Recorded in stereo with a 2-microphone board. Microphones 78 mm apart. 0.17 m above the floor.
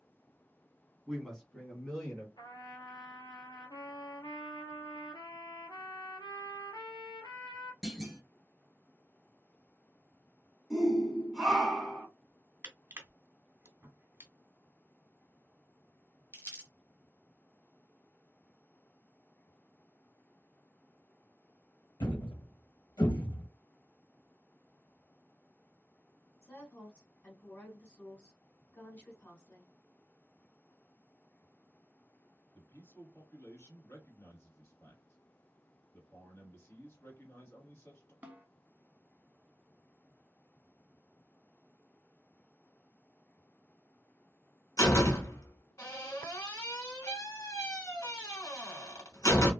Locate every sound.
1.1 s a woman speaking: centre (ahead or behind), 1.0 m; by 2.3 s 25° left (ahead or behind), 1.4 m
2.4 s a trumpet: 65° left (ahead or behind), 0.7 m
7.8 s a clunk: 5° right (ahead or behind), 1.5 m
10.7 s a shout: centre (ahead or behind), 2.0 m
12.6 s crushing: 30° right (ahead or behind), 0.7 m
16.3 s crumpling: 35° left (ahead or behind), 1.2 m
22.0 s a thud: 65° left (ahead or behind), 1.0 m
26.4 s a woman speaking: 30° left (ahead or behind), 1.2 m
32.5 s a man speaking: 35° left (ahead or behind), 2.0 m
38.2 s a snare drum: 20° right (ahead or behind), 0.5 m
44.8 s a door slam: 45° left (ahead or behind), 1.0 m